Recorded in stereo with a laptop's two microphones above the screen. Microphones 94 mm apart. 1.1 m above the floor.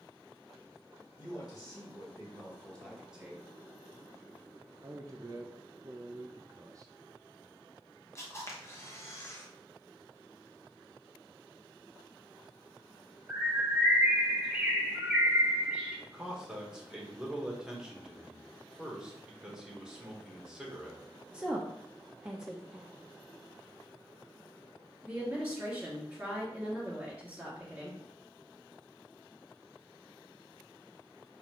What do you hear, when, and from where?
1.2 s a man speaking: 45° left (ahead or behind), 1.6 m; by 3.4 s 20° right (ahead or behind), 0.8 m
4.8 s a man speaking: 35° right (ahead or behind), 0.5 m
8.2 s a camera shutter: 30° left (ahead or behind), 0.8 m
13.3 s a bird: 15° right (ahead or behind), 1.3 m
16.1 s a man speaking: 5° right (ahead or behind), 1.3 m
21.3 s a woman speaking: 10° right (ahead or behind), 0.6 m
25.0 s a woman speaking: 15° right (ahead or behind), 2.5 m